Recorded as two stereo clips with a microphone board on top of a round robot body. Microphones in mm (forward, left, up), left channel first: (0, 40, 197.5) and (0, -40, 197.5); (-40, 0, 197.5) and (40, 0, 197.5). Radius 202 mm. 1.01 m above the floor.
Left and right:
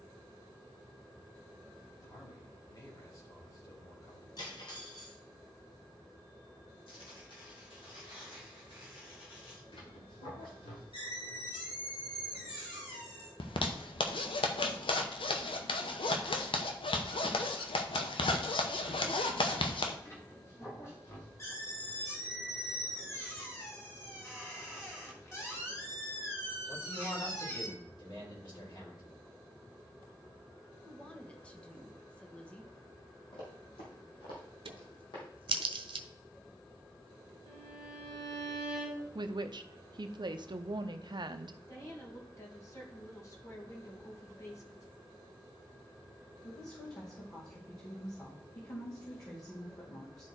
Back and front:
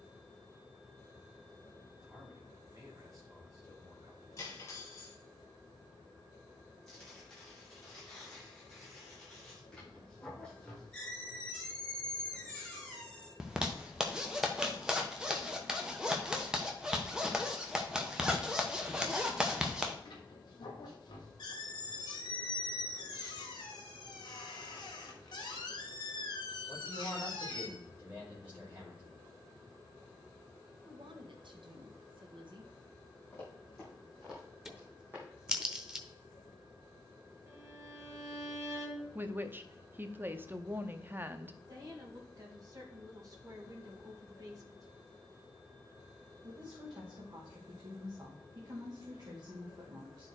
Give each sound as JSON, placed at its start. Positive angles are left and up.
{"t": 2.0, "sound": "a man speaking", "azimuth_deg": 50, "distance_m": 4.5}
{"t": 4.4, "sound": "cutlery clinking", "azimuth_deg": 125, "distance_m": 1.8}
{"t": 6.9, "sound": "tearing paper", "azimuth_deg": 100, "distance_m": 3.0}
{"t": 9.7, "sound": "a squeak", "azimuth_deg": 100, "distance_m": 1.4}
{"t": 13.4, "sound": "a zipper", "azimuth_deg": 80, "distance_m": 0.8}
{"t": 20.1, "sound": "a squeak", "azimuth_deg": 150, "distance_m": 1.3}
{"t": 26.7, "sound": "a man speaking", "azimuth_deg": 70, "distance_m": 4.5}
{"t": 30.9, "sound": "a woman speaking", "azimuth_deg": 15, "distance_m": 1.3}
{"t": 33.3, "sound": "running footsteps", "azimuth_deg": 110, "distance_m": 3.0}
{"t": 34.6, "sound": "a crack", "azimuth_deg": -80, "distance_m": 0.8}
{"t": 37.5, "sound": "a violin", "azimuth_deg": 55, "distance_m": 2.0}
{"t": 39.1, "sound": "a woman speaking", "azimuth_deg": -65, "distance_m": 0.7}
{"t": 41.7, "sound": "a woman speaking", "azimuth_deg": 40, "distance_m": 2.0}
{"t": 46.4, "sound": "a woman speaking", "azimuth_deg": 45, "distance_m": 2.0}